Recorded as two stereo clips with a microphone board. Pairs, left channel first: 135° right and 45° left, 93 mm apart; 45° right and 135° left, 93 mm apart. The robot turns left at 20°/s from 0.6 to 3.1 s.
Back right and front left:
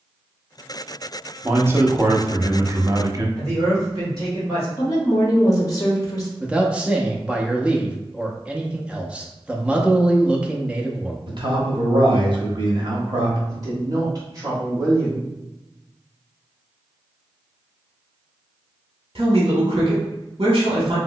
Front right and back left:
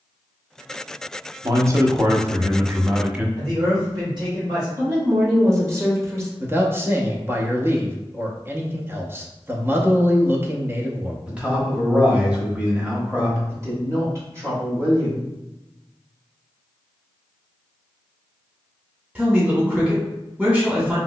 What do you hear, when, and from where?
1.4 s a man speaking: 100° left, 0.6 m; by 3.3 s 65° left, 0.6 m
3.4 s a man speaking: 100° left, 1.9 m
4.8 s a woman speaking: 175° right, 0.9 m
6.4 s a man speaking: 105° left, 0.6 m
11.3 s a man speaking: 60° left, 1.1 m
13.5 s a woman speaking: 80° left, 1.7 m
19.1 s a man speaking: 65° left, 1.7 m